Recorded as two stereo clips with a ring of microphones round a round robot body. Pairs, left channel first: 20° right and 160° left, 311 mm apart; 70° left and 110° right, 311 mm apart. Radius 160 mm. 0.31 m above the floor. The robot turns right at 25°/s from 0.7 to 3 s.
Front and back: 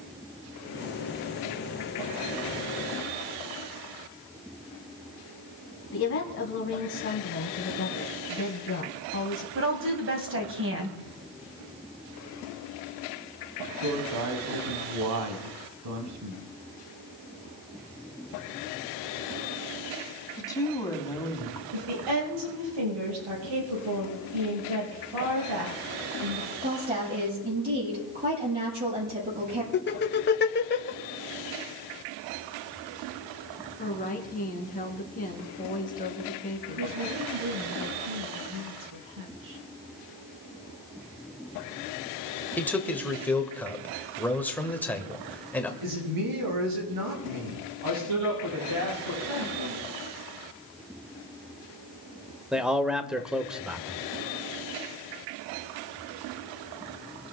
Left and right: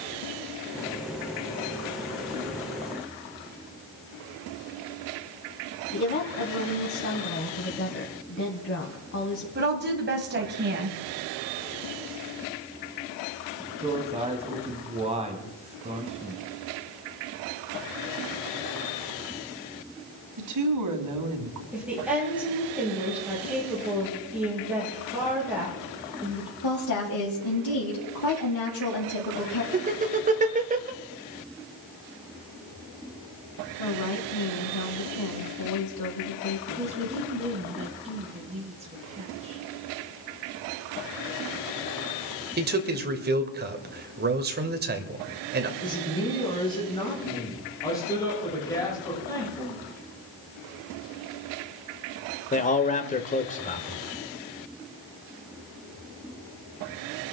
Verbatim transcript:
The event of removing Sunblow to the gutter. Big go. Always, but I'll do the best I can. Your try to wide. Trust me. The two were alone. If the ends of the fingers are capable of being bent far back. Falstaff is, indeed, quite a natural and typical character. Her right hand held the pen poised over the paper. His within room made clear the needles would catch. He took his refilled cup, rose from the table, and... Is it me or is it not me? I stood up with a gasp of thankfulness. They all wrapped their cloaks about them.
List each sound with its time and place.
5.9 s a woman speaking: 20° left, 2.5 m
9.6 s a woman speaking: 160° right, 2.5 m
13.8 s a man speaking: straight behind, 2 m
20.4 s a woman speaking: 100° right, 2.5 m
21.7 s a woman speaking: 160° left, 7.5 m
26.6 s a woman speaking: 100° left, 8 m
29.7 s laughter: 60° right, 1.2 m
33.8 s a woman speaking: 40° left, 3.5 m
36.7 s a woman speaking: straight behind, 3.5 m
42.6 s a man speaking: 105° right, 1.8 m
45.8 s a man speaking: 140° left, 8 m
47.8 s a man speaking: 145° left, 9.5 m
52.5 s a man speaking: 75° left, 1.2 m